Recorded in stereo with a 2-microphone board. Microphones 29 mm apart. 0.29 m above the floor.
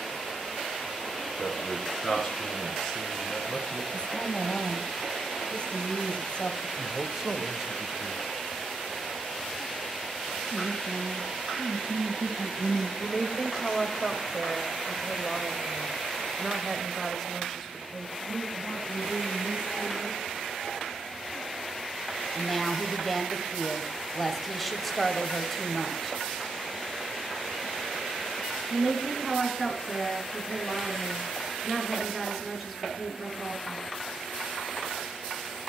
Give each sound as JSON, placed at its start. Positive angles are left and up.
{"t": 1.4, "sound": "a man speaking", "side_deg": 10, "distance_m": 3.0}
{"t": 3.9, "sound": "a woman speaking", "side_deg": 45, "distance_m": 1.2}
{"t": 6.8, "sound": "a man speaking", "side_deg": -20, "distance_m": 0.9}
{"t": 10.5, "sound": "a woman speaking", "side_deg": -15, "distance_m": 1.8}
{"t": 13.0, "sound": "a woman speaking", "side_deg": 0, "distance_m": 1.0}
{"t": 18.2, "sound": "a woman speaking", "side_deg": -60, "distance_m": 5.5}
{"t": 22.3, "sound": "a woman speaking", "side_deg": 0, "distance_m": 1.2}
{"t": 28.7, "sound": "a woman speaking", "side_deg": -10, "distance_m": 4.0}